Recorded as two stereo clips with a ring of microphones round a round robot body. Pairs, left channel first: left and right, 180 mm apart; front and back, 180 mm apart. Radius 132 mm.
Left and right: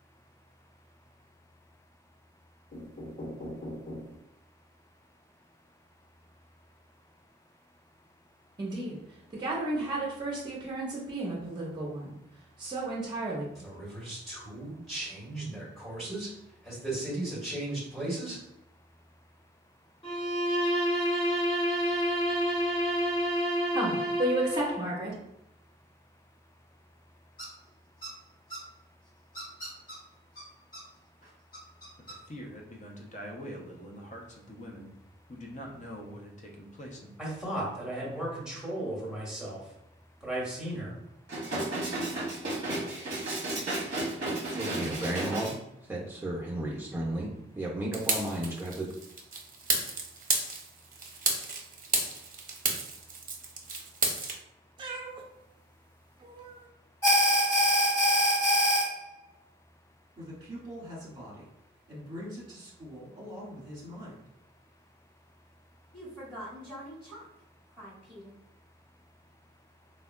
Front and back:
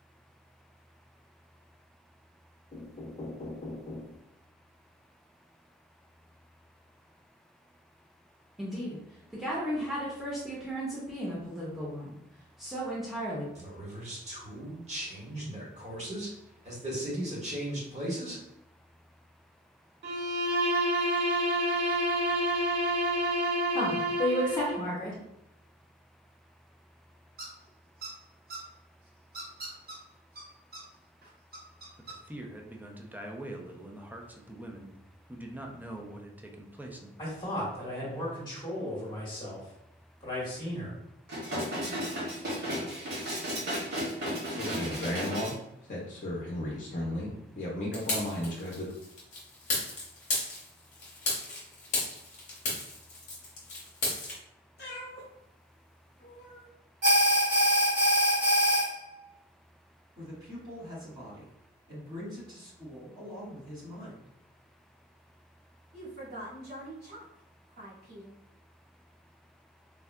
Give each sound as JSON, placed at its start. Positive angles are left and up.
{"t": 2.7, "sound": "knocking", "azimuth_deg": 50, "distance_m": 0.7}
{"t": 8.6, "sound": "a woman speaking", "azimuth_deg": -90, "distance_m": 0.6}
{"t": 13.6, "sound": "a man speaking", "azimuth_deg": 175, "distance_m": 1.3}
{"t": 20.0, "sound": "a violin", "azimuth_deg": 160, "distance_m": 0.7}
{"t": 23.8, "sound": "a woman speaking", "azimuth_deg": -45, "distance_m": 0.7}
{"t": 27.4, "sound": "a squeak", "azimuth_deg": 145, "distance_m": 0.9}
{"t": 32.0, "sound": "a man speaking", "azimuth_deg": 105, "distance_m": 0.5}
{"t": 37.2, "sound": "a man speaking", "azimuth_deg": -10, "distance_m": 1.1}
{"t": 41.3, "sound": "dishes clattering", "azimuth_deg": -145, "distance_m": 0.8}
{"t": 44.5, "sound": "a man speaking", "azimuth_deg": -15, "distance_m": 0.6}
{"t": 47.9, "sound": "a pop", "azimuth_deg": -50, "distance_m": 0.7}
{"t": 54.8, "sound": "a cat meowing", "azimuth_deg": -30, "distance_m": 0.5}
{"t": 57.0, "sound": "an alarm", "azimuth_deg": 170, "distance_m": 1.4}
{"t": 60.2, "sound": "a man speaking", "azimuth_deg": -135, "distance_m": 1.2}
{"t": 65.9, "sound": "a woman speaking", "azimuth_deg": 170, "distance_m": 1.9}